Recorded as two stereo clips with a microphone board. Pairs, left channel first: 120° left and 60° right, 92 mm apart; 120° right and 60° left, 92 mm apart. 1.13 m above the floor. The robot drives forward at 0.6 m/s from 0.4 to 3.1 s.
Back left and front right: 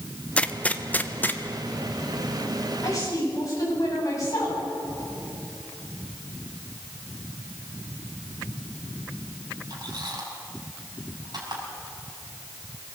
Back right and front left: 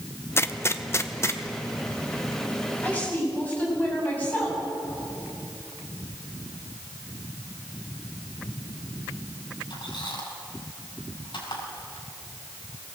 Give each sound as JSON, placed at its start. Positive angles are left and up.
{"t": 0.4, "sound": "a gunshot", "azimuth_deg": -170, "distance_m": 0.8}
{"t": 2.8, "sound": "a woman speaking", "azimuth_deg": 170, "distance_m": 8.0}
{"t": 9.7, "sound": "a squeak", "azimuth_deg": -100, "distance_m": 5.5}